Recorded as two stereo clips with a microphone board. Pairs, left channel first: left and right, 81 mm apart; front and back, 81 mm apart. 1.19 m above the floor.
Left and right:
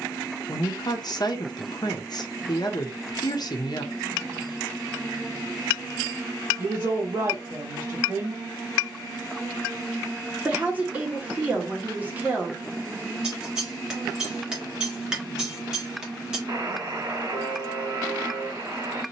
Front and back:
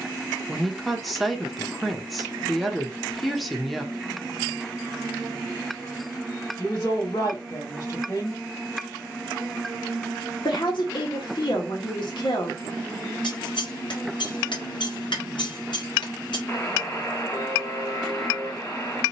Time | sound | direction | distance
0.5 | a woman speaking | 90° left | 0.8 m
6.6 | a woman speaking | 50° right | 2 m
10.4 | a woman speaking | 20° right | 1.6 m
13.2 | scissors | 10° right | 1.4 m
16.5 | a buzzer | 55° right | 1.7 m